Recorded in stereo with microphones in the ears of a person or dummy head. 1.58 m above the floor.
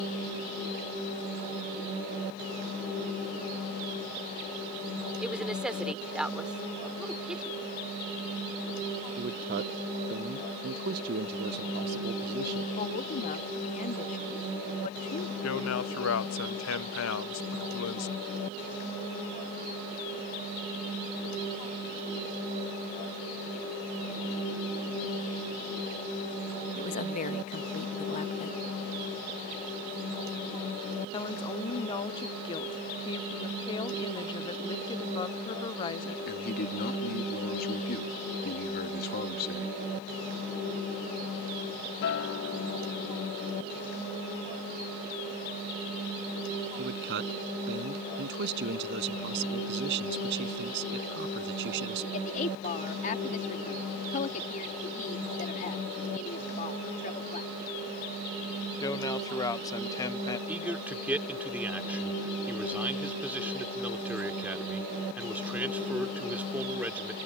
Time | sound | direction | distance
5.2 | a woman speaking | 5° right (ahead or behind) | ?
9.2 | a man speaking | 50° right (ahead or behind) | ?
12.8 | a woman speaking | 40° left (ahead or behind) | ?
15.4 | a man speaking | 70° left (ahead or behind) | ?
26.8 | a woman speaking | 40° left (ahead or behind) | ?
31.1 | a woman speaking | 25° left (ahead or behind) | ?
36.3 | a man speaking | 55° left (ahead or behind) | ?
42.0 | a guitar | 60° left (ahead or behind) | ?
46.8 | a man speaking | 60° right (ahead or behind) | ?
52.1 | a woman speaking | 45° left (ahead or behind) | ?
58.8 | a man speaking | 20° left (ahead or behind) | ?
60.5 | a man speaking | 10° right (ahead or behind) | ?